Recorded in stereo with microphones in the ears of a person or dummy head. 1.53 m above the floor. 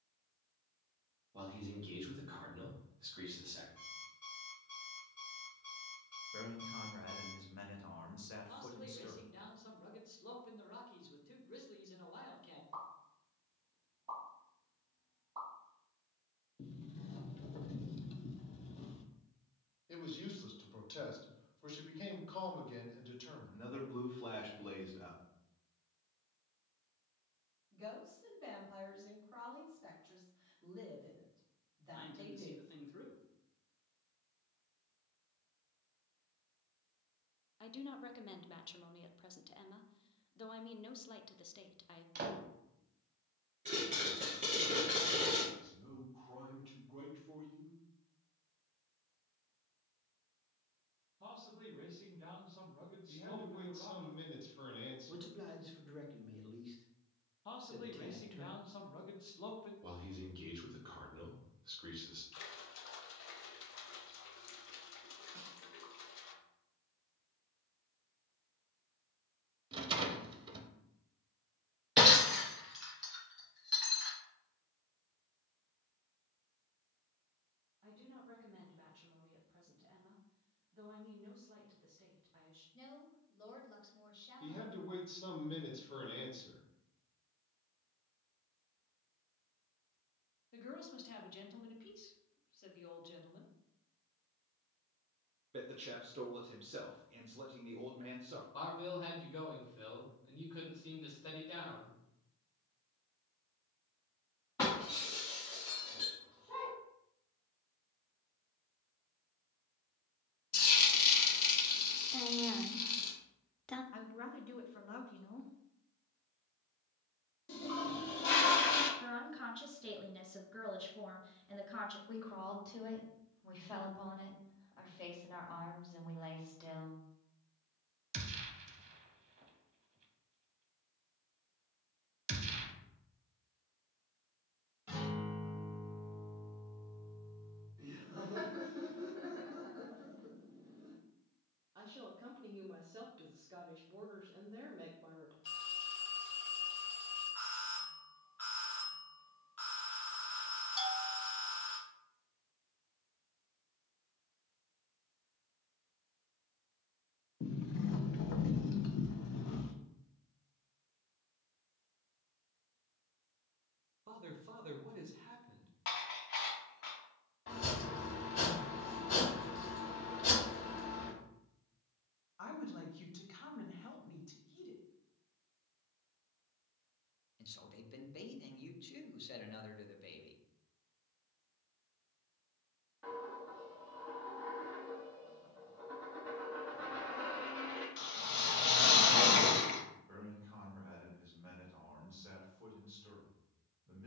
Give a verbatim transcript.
While he's engaged with a cardinal, screeched the second. Burly Conrad and his men-at-arms sat foot in Possibly stirrup. racing down some rugged slope in the Rockies with two grizzlies and a wildcat. It was useless to protest, for she became calm again and determined. Another blue flash blazed out. Ghosts and vampires and crawling spectres live in it. I That they intend to see do. the thing through. I do not recommend matrimony at present to Emma, though I mean no slight to the state. I Is no crime too great for you? Possibly racing down some rugged He had to slope in the wait Rockies. some minutes for an answer. Much obliged for directing me, at least. Possibly Said racing Tag down some rugged slope in... While he's engaged with a cardinal, screeched the... I do not recommend matrimony at present to Emma, though I mean no slight to the state. I assure... No, Lord Luxmore shall He had to wait some minutes for an answer. The girls must have a gentleman apiece, said the old gentleman. Bet the chap stole it himself, and's letting the old man suffer. Our bill had you going, Phil, and you couldn't seem to steady down. Diane, that... I would rather do it for love, you know. Her unconscious stateliness of girlish form and the conscious... We crawled to it, we fell upon it, our face in our arms, and we lay still. I shall accompany you myself to the Scottish borders, and there make my reply. Father, father, what has happened? I would like you to come and help me to eat it. And so they've been bathing you too, said another to the baby. Burly Conrad and his men-at-arms sat foot in stirrup. The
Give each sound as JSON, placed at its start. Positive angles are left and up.
{"t": 1.3, "sound": "a man speaking", "side_deg": -25, "distance_m": 2.0}
{"t": 3.8, "sound": "an alarm clock", "side_deg": 15, "distance_m": 1.3}
{"t": 6.3, "sound": "a man speaking", "side_deg": 60, "distance_m": 1.2}
{"t": 8.5, "sound": "a man speaking", "side_deg": 50, "distance_m": 2.0}
{"t": 12.7, "sound": "a pop", "side_deg": -25, "distance_m": 2.5}
{"t": 16.6, "sound": "a sliding door", "side_deg": 35, "distance_m": 0.8}
{"t": 19.9, "sound": "a man speaking", "side_deg": 30, "distance_m": 2.0}
{"t": 23.5, "sound": "a man speaking", "side_deg": 15, "distance_m": 1.5}
{"t": 27.7, "sound": "a woman speaking", "side_deg": -20, "distance_m": 2.5}
{"t": 31.9, "sound": "a man speaking", "side_deg": 15, "distance_m": 1.6}
{"t": 37.6, "sound": "a woman speaking", "side_deg": 30, "distance_m": 0.6}
{"t": 42.1, "sound": "a door slam", "side_deg": -40, "distance_m": 0.6}
{"t": 43.6, "sound": "a pop", "side_deg": -35, "distance_m": 2.0}
{"t": 45.5, "sound": "a man speaking", "side_deg": -30, "distance_m": 2.5}
{"t": 51.2, "sound": "a man speaking", "side_deg": -30, "distance_m": 2.0}
{"t": 53.1, "sound": "a man speaking", "side_deg": 50, "distance_m": 2.0}
{"t": 55.1, "sound": "a man speaking", "side_deg": 0, "distance_m": 1.1}
{"t": 57.5, "sound": "a man speaking", "side_deg": 25, "distance_m": 0.8}
{"t": 59.8, "sound": "a man speaking", "side_deg": -20, "distance_m": 1.2}
{"t": 62.3, "sound": "a splash", "side_deg": 70, "distance_m": 0.8}
{"t": 65.3, "sound": "a snare drum", "side_deg": -15, "distance_m": 0.7}
{"t": 69.7, "sound": "a rattle", "side_deg": -25, "distance_m": 0.5}
{"t": 72.0, "sound": "breaking glass", "side_deg": -5, "distance_m": 1.3}
{"t": 77.8, "sound": "a woman speaking", "side_deg": -35, "distance_m": 1.2}
{"t": 82.7, "sound": "a woman speaking", "side_deg": 25, "distance_m": 1.7}
{"t": 84.4, "sound": "a man speaking", "side_deg": 30, "distance_m": 1.3}
{"t": 90.5, "sound": "a woman speaking", "side_deg": 50, "distance_m": 1.3}
{"t": 95.5, "sound": "a man speaking", "side_deg": -30, "distance_m": 0.6}
{"t": 98.5, "sound": "a man speaking", "side_deg": 20, "distance_m": 1.6}
{"t": 104.6, "sound": "breaking glass", "side_deg": 20, "distance_m": 2.0}
{"t": 110.5, "sound": "frying", "side_deg": 45, "distance_m": 1.2}
{"t": 112.1, "sound": "a woman speaking", "side_deg": 5, "distance_m": 0.6}
{"t": 113.9, "sound": "a woman speaking", "side_deg": 45, "distance_m": 0.9}
{"t": 117.5, "sound": "a toilet flushing", "side_deg": 65, "distance_m": 1.2}
{"t": 119.0, "sound": "a woman speaking", "side_deg": 5, "distance_m": 1.5}
{"t": 122.1, "sound": "a woman speaking", "side_deg": 25, "distance_m": 2.0}
{"t": 128.1, "sound": "a gunshot", "side_deg": -35, "distance_m": 0.6}
{"t": 134.9, "sound": "a guitar", "side_deg": -10, "distance_m": 1.9}
{"t": 137.8, "sound": "laughter", "side_deg": -20, "distance_m": 1.4}
{"t": 141.8, "sound": "a woman speaking", "side_deg": -20, "distance_m": 0.6}
{"t": 145.4, "sound": "a phone ringing", "side_deg": 40, "distance_m": 1.2}
{"t": 147.3, "sound": "a doorbell", "side_deg": 10, "distance_m": 1.4}
{"t": 150.8, "sound": "a bell", "side_deg": 0, "distance_m": 0.6}
{"t": 157.4, "sound": "a sliding door", "side_deg": 65, "distance_m": 0.6}
{"t": 164.1, "sound": "a man speaking", "side_deg": -40, "distance_m": 0.7}
{"t": 165.9, "sound": "dishes clattering", "side_deg": 50, "distance_m": 1.1}
{"t": 167.5, "sound": "chopping", "side_deg": 45, "distance_m": 2.0}
{"t": 172.4, "sound": "a woman speaking", "side_deg": 70, "distance_m": 1.3}
{"t": 177.4, "sound": "a man speaking", "side_deg": 55, "distance_m": 0.9}
{"t": 183.0, "sound": "a dropped coin", "side_deg": -10, "distance_m": 1.2}
{"t": 188.0, "sound": "a whoosh", "side_deg": 60, "distance_m": 1.0}
{"t": 190.1, "sound": "a man speaking", "side_deg": -10, "distance_m": 1.9}